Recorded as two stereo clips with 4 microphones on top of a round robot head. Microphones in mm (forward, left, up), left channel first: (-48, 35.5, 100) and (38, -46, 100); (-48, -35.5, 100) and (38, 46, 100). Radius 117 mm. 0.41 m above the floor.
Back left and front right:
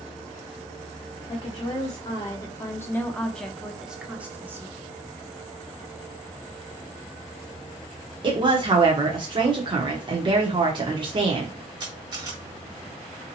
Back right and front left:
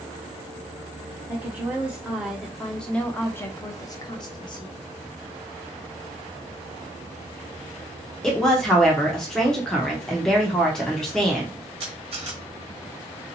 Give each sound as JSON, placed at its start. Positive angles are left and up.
{"t": 1.3, "sound": "a woman speaking", "azimuth_deg": 105, "distance_m": 1.3}
{"t": 8.2, "sound": "a woman speaking", "azimuth_deg": -55, "distance_m": 1.0}
{"t": 11.8, "sound": "a camera shutter", "azimuth_deg": 10, "distance_m": 1.4}